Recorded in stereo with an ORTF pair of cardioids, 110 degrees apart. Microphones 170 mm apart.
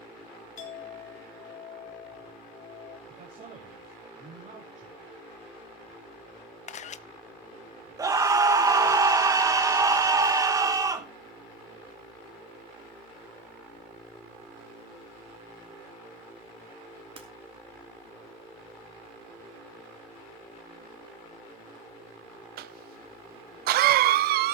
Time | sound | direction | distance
0.6 | a clink | 50° left | 3 m
3.1 | a man speaking | 50° right | 5.5 m
6.7 | a camera shutter | 45° left | 0.7 m
8.0 | a scream | 20° right | 2.5 m
17.2 | breaking glass | 35° right | 2.5 m
22.6 | a cough | 65° right | 0.6 m